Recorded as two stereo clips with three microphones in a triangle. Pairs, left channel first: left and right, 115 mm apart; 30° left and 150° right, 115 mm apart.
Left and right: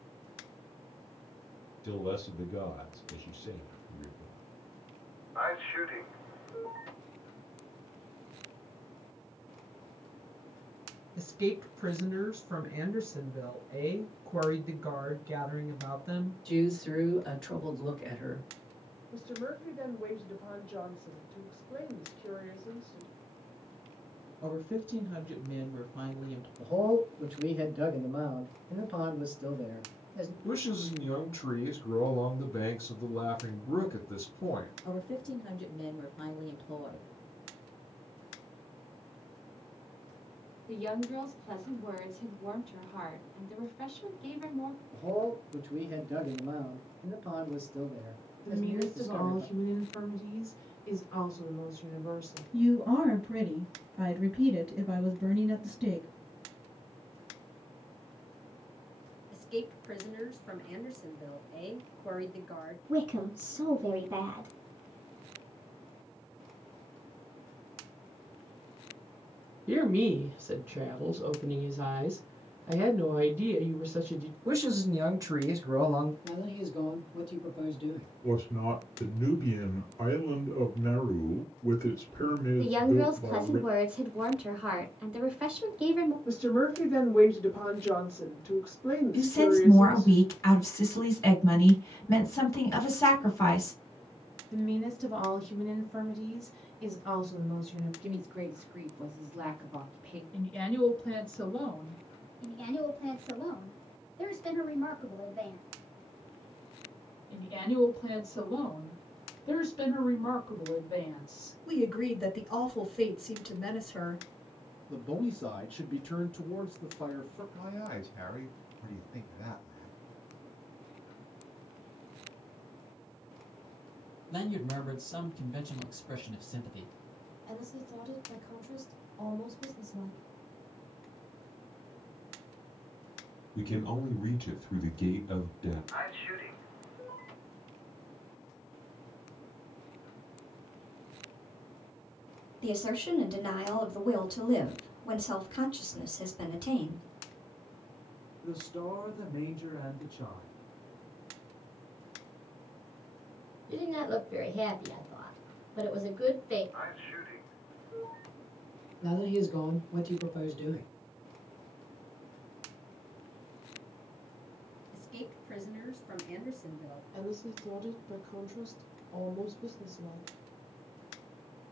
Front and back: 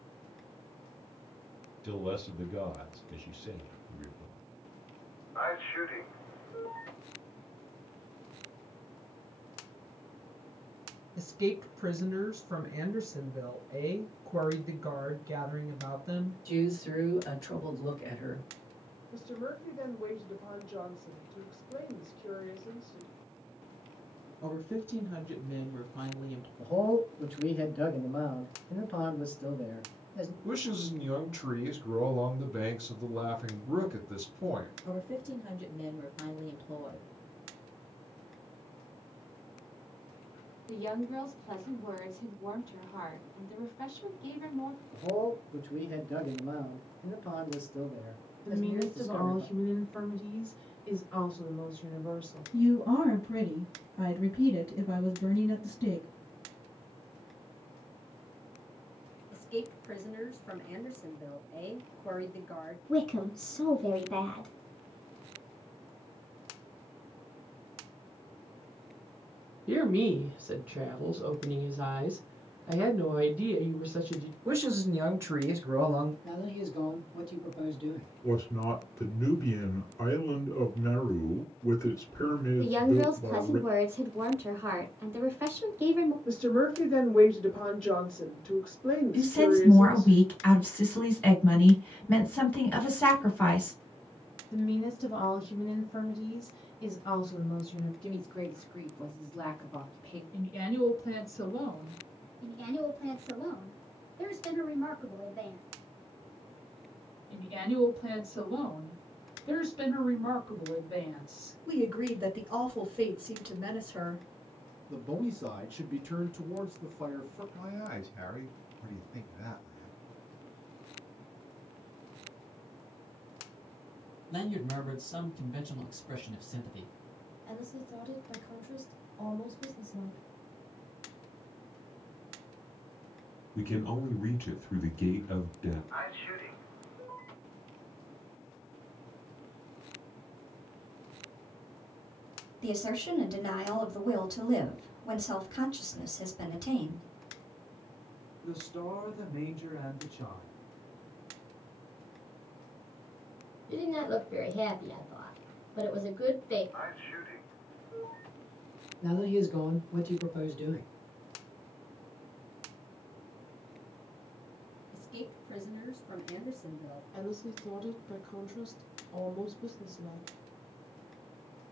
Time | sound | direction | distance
1.8 | a man speaking | 130° left | 1.7 m
5.3 | a man speaking | 15° left | 1.8 m
11.2 | a woman speaking | 130° right | 1.2 m
16.4 | a man speaking | 10° left | 1.3 m
19.1 | a woman speaking | 20° left | 1.3 m
24.4 | a woman speaking | 125° right | 1.1 m
26.6 | a man speaking | 30° right | 1.1 m
30.4 | a man speaking | 130° left | 2 m
34.8 | a woman speaking | 160° left | 1.8 m
40.7 | a woman speaking | 5° left | 1.3 m
44.9 | a man speaking | 20° right | 1.4 m
48.5 | a woman speaking | 95° left | 1.5 m
52.5 | a woman speaking | 15° right | 2.0 m
59.3 | a woman speaking | straight ahead | 1.2 m
62.9 | a woman speaking | 45° right | 1.2 m
69.7 | a woman speaking | 105° right | 1.4 m
74.5 | a man speaking | 110° right | 1.2 m
76.2 | a man speaking | 65° left | 1.8 m
78.2 | a man speaking | 65° left | 1.7 m
82.6 | a woman speaking | 150° right | 1.1 m
86.2 | a woman speaking | 110° left | 1.2 m
89.1 | a woman speaking | 90° left | 1.8 m
94.5 | a woman speaking | straight ahead | 1.5 m
98.0 | a woman speaking | 35° right | 1.5 m
100.3 | a woman speaking | 15° left | 1.2 m
102.4 | a woman speaking | 20° left | 1.6 m
107.3 | a woman speaking | 60° left | 1.7 m
111.7 | a woman speaking | 165° left | 1.2 m
114.9 | a man speaking | 160° left | 1.6 m
117.5 | a man speaking | 65° left | 1.9 m
124.3 | a man speaking | 55° left | 2.0 m
127.5 | a woman speaking | 95° left | 1.9 m
133.6 | a man speaking | 85° left | 1.5 m
135.9 | a man speaking | 5° right | 1.8 m
142.6 | a woman speaking | 65° left | 1.6 m
148.4 | a man speaking | 70° left | 1.7 m
153.7 | a woman speaking | 10° right | 1.9 m
156.7 | a man speaking | 5° right | 1.2 m
159.0 | a man speaking | 90° left | 1.6 m
164.9 | a woman speaking | 5° left | 1.5 m
167.1 | a woman speaking | 65° right | 1.3 m